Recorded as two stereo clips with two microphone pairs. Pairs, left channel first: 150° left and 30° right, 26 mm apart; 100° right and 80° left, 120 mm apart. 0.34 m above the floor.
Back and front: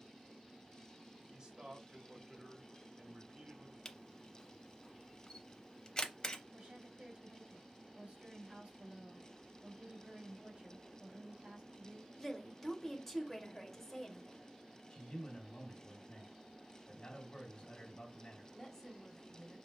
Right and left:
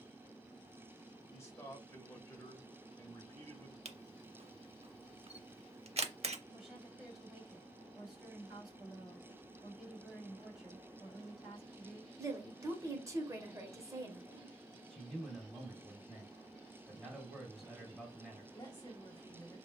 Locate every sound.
1.3 s a man speaking: 45° right, 1.0 m
3.9 s a camera shutter: 95° left, 0.6 m
6.5 s a woman speaking: 5° right, 2 m
12.2 s a woman speaking: 70° left, 1.0 m
14.9 s a man speaking: 165° left, 1.8 m
18.5 s a woman speaking: 145° right, 1.4 m